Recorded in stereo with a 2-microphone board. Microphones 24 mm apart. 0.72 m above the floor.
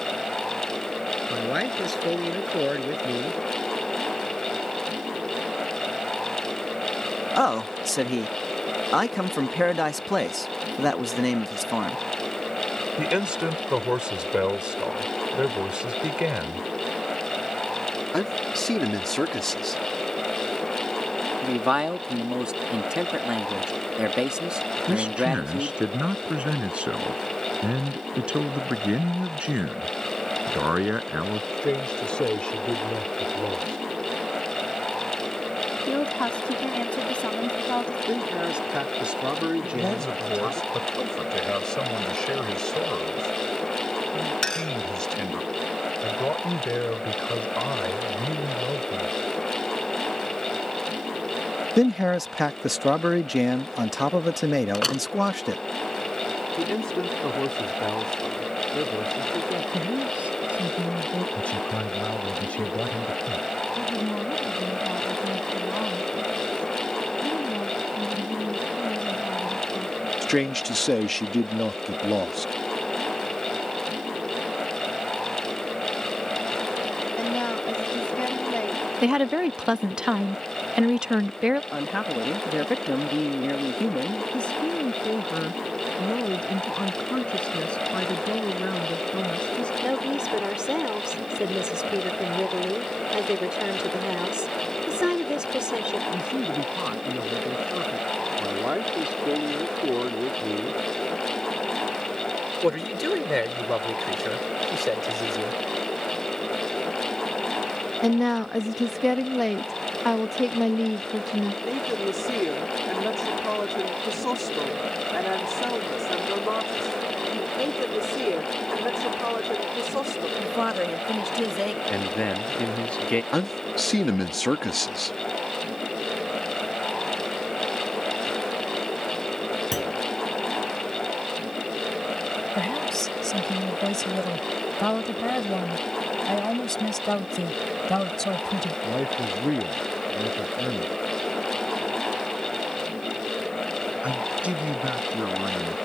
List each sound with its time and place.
1.3 s a man speaking: 10° left (ahead or behind)
7.3 s a man speaking: 5° left (ahead or behind)
13.0 s a man speaking: 45° right (ahead or behind)
18.1 s a man speaking: 15° left (ahead or behind)
21.4 s a man speaking: 35° right (ahead or behind)
24.9 s a man speaking: 50° right (ahead or behind)
31.5 s a man speaking: 45° left (ahead or behind)
35.9 s a woman speaking: 65° left (ahead or behind)
38.1 s a man speaking: 50° right (ahead or behind)
39.6 s a man speaking: 25° left (ahead or behind)
44.4 s a clink: 30° left (ahead or behind)
46.0 s a man speaking: 75° left (ahead or behind)
51.8 s a man speaking: 10° right (ahead or behind)
54.7 s a door slam: 15° left (ahead or behind)
56.6 s a man speaking: 35° left (ahead or behind)
59.7 s a woman speaking: 70° right (ahead or behind)
61.4 s a man speaking: 65° left (ahead or behind)
63.8 s a woman speaking: 55° left (ahead or behind)
70.2 s a man speaking: 10° left (ahead or behind)
77.2 s a woman speaking: 50° left (ahead or behind)
79.0 s a woman speaking: 35° right (ahead or behind)
81.7 s a woman speaking: 10° left (ahead or behind)
84.3 s a woman speaking: 50° left (ahead or behind)
89.8 s a woman speaking: 35° right (ahead or behind)
96.1 s a man speaking: 40° right (ahead or behind)
98.4 s a man speaking: 60° right (ahead or behind)
102.6 s a man speaking: 5° left (ahead or behind)
108.0 s a woman speaking: centre (ahead or behind)
111.6 s a woman speaking: 5° left (ahead or behind)
117.6 s a woman speaking: 10° right (ahead or behind)
120.4 s a woman speaking: 20° right (ahead or behind)
121.9 s a man speaking: 50° left (ahead or behind)
123.3 s a man speaking: 5° left (ahead or behind)
129.7 s a clunk: 5° right (ahead or behind)
132.6 s a woman speaking: 15° left (ahead or behind)
138.8 s a man speaking: 10° right (ahead or behind)
144.0 s a man speaking: 55° right (ahead or behind)